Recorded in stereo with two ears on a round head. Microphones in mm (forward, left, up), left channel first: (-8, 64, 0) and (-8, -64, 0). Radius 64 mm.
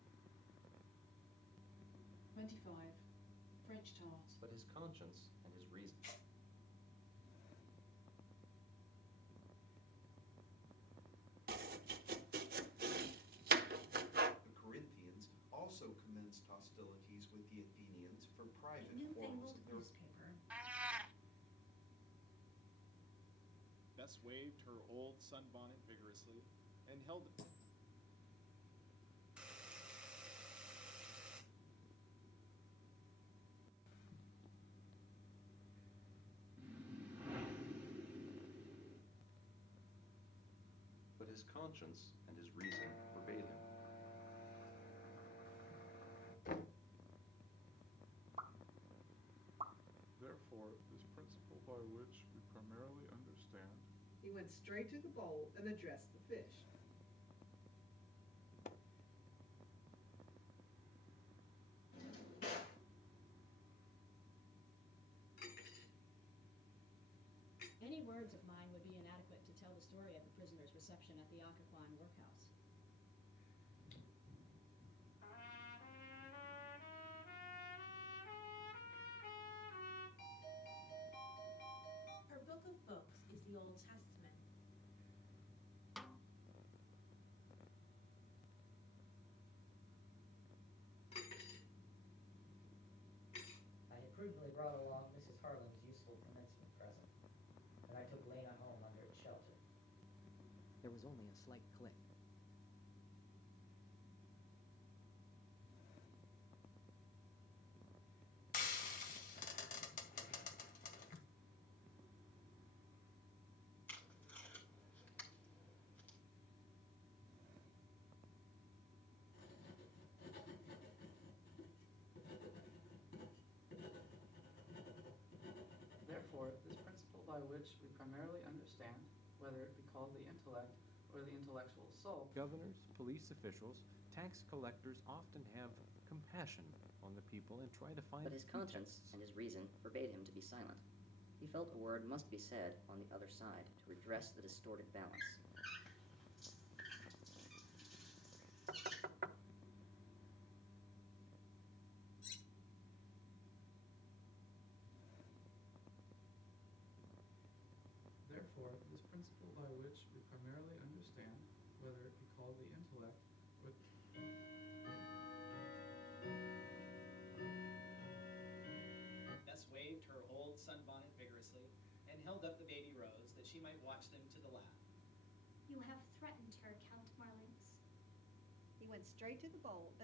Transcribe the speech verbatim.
twenty-five. French tart. But his conscience and his reason. The Corinthians also commenced hostilities with the Athenians for private quarrels of their newspaper. Bess waved her old sunbonnet vigorously and held it. But his conscience and his reason forbade him. Therefore, this principle by which we primarily understand. He went straight to the bowl and addressed the fish. Any words of mine would be inadequate to tell the story of the prisoner's reception at the Occoquan workhouse. Her book of books is the Old Testament. I had prudently brought along Missus Harlan's useful commencement present, and I took Lena home under its shelter. There was only a slight click. Therefore, this principle by which we primarily understand, whether it be called the intellect or the intellectual soul. Governors, police officials, tax collectors often have compassion on the people and try to find. But his conscience and his reason forbade him to be silent. He felt a word must be said on the other side to redress the distorted balance. Therefore, this principle by which we primarily understand, whether it be called the intellect or Bess waved her old sunbonnet vigorously and held up the baby rose that she might watch them to the lab. You have threatened her, Count Marlanx. He went straight to the bowl.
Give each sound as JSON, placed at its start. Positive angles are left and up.
{"t": 2.4, "sound": "a woman speaking", "side_deg": 70, "distance_m": 6.5}
{"t": 4.4, "sound": "a man speaking", "side_deg": -35, "distance_m": 2.0}
{"t": 6.0, "sound": "tearing paper", "side_deg": 55, "distance_m": 3.5}
{"t": 11.5, "sound": "chopping", "side_deg": -75, "distance_m": 0.9}
{"t": 14.4, "sound": "a man speaking", "side_deg": 60, "distance_m": 4.0}
{"t": 18.8, "sound": "a woman speaking", "side_deg": 85, "distance_m": 5.0}
{"t": 20.5, "sound": "a cat meowing", "side_deg": -10, "distance_m": 0.8}
{"t": 24.0, "sound": "a man speaking", "side_deg": -35, "distance_m": 0.8}
{"t": 27.4, "sound": "a dropped coin", "side_deg": 80, "distance_m": 4.0}
{"t": 29.4, "sound": "a buzzer", "side_deg": -10, "distance_m": 1.6}
{"t": 36.6, "sound": "a whoosh", "side_deg": -15, "distance_m": 2.5}
{"t": 41.2, "sound": "a man speaking", "side_deg": 60, "distance_m": 1.8}
{"t": 42.6, "sound": "a microwave", "side_deg": 80, "distance_m": 1.9}
{"t": 46.5, "sound": "knocking", "side_deg": 60, "distance_m": 1.1}
{"t": 48.4, "sound": "a pop", "side_deg": -40, "distance_m": 1.5}
{"t": 50.1, "sound": "a man speaking", "side_deg": -10, "distance_m": 1.2}
{"t": 54.2, "sound": "a woman speaking", "side_deg": 70, "distance_m": 8.0}
{"t": 58.6, "sound": "a splash", "side_deg": 60, "distance_m": 0.7}
{"t": 61.9, "sound": "a drawer", "side_deg": 60, "distance_m": 4.5}
{"t": 65.4, "sound": "cutlery clinking", "side_deg": 90, "distance_m": 5.0}
{"t": 67.8, "sound": "a woman speaking", "side_deg": 80, "distance_m": 7.5}
{"t": 73.7, "sound": "chewing", "side_deg": 75, "distance_m": 4.5}
{"t": 75.2, "sound": "a trumpet", "side_deg": 70, "distance_m": 3.5}
{"t": 80.2, "sound": "a ringtone", "side_deg": 85, "distance_m": 5.5}
{"t": 82.3, "sound": "a woman speaking", "side_deg": 75, "distance_m": 5.0}
{"t": 86.0, "sound": "a snare drum", "side_deg": 0, "distance_m": 0.5}
{"t": 91.1, "sound": "cutlery clinking", "side_deg": 45, "distance_m": 4.5}
{"t": 93.9, "sound": "a man speaking", "side_deg": 80, "distance_m": 4.0}
{"t": 100.8, "sound": "a man speaking", "side_deg": 25, "distance_m": 0.5}
{"t": 108.5, "sound": "frying", "side_deg": 65, "distance_m": 2.0}
{"t": 113.9, "sound": "tape being pulled", "side_deg": 15, "distance_m": 3.0}
{"t": 119.3, "sound": "writing", "side_deg": 70, "distance_m": 5.0}
{"t": 126.0, "sound": "a man speaking", "side_deg": -5, "distance_m": 3.0}
{"t": 132.3, "sound": "a man speaking", "side_deg": -20, "distance_m": 0.5}
{"t": 138.2, "sound": "a man speaking", "side_deg": -45, "distance_m": 1.4}
{"t": 145.1, "sound": "a squeak", "side_deg": 0, "distance_m": 3.0}
{"t": 148.7, "sound": "knocking", "side_deg": -65, "distance_m": 0.8}
{"t": 152.2, "sound": "cutlery clinking", "side_deg": 70, "distance_m": 1.9}
{"t": 158.2, "sound": "a man speaking", "side_deg": 85, "distance_m": 5.0}
{"t": 163.8, "sound": "ticking", "side_deg": 85, "distance_m": 6.0}
{"t": 169.5, "sound": "a man speaking", "side_deg": 70, "distance_m": 4.0}
{"t": 175.7, "sound": "a woman speaking", "side_deg": 70, "distance_m": 7.5}
{"t": 178.8, "sound": "a woman speaking", "side_deg": -55, "distance_m": 1.0}